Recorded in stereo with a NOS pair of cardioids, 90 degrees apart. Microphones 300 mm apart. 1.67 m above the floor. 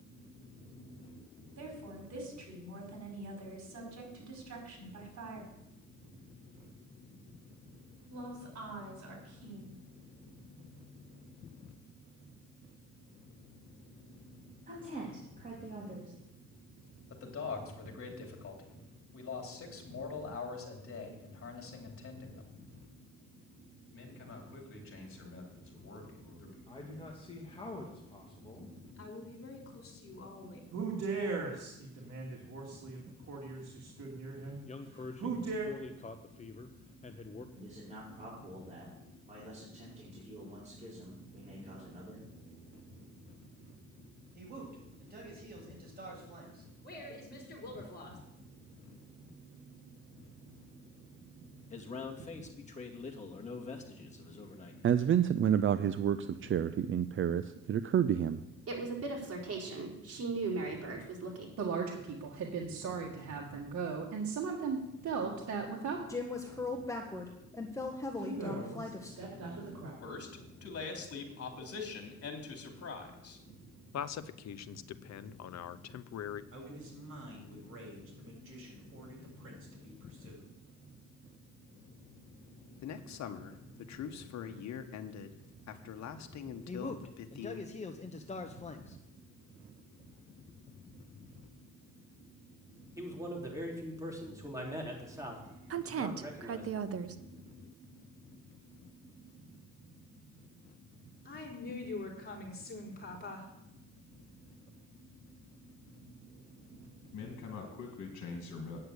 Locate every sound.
1.6 s a woman speaking: 60° right, 5 m
8.1 s a woman speaking: 55° right, 6 m
14.7 s a woman speaking: 25° right, 3.5 m
17.1 s a man speaking: 45° left, 3.5 m
23.9 s a man speaking: 40° left, 4.5 m
26.7 s a man speaking: 20° left, 2 m
29.0 s a woman speaking: 45° left, 4.5 m
30.7 s a man speaking: 60° right, 2.5 m
34.6 s a man speaking: 25° left, 0.9 m
37.5 s a man speaking: 25° right, 5 m
44.3 s a man speaking: 30° right, 7.5 m
46.8 s a woman speaking: 30° left, 5 m
51.7 s a man speaking: 25° left, 2.5 m
54.8 s a man speaking: 40° right, 0.5 m
58.7 s a woman speaking: 50° right, 4 m
61.6 s a woman speaking: 65° right, 1.8 m
66.1 s a woman speaking: 10° left, 1.4 m
68.2 s a woman speaking: 55° right, 4.5 m
70.0 s a man speaking: 50° left, 3 m
73.9 s a man speaking: 60° left, 0.8 m
76.5 s a man speaking: 45° right, 7 m
82.8 s a man speaking: 65° left, 1.2 m
86.7 s a man speaking: 25° left, 1.0 m
93.0 s a man speaking: 10° right, 4 m
95.7 s a woman speaking: 50° right, 1.1 m
101.2 s a woman speaking: 35° left, 4.5 m
107.1 s a man speaking: 60° left, 2.5 m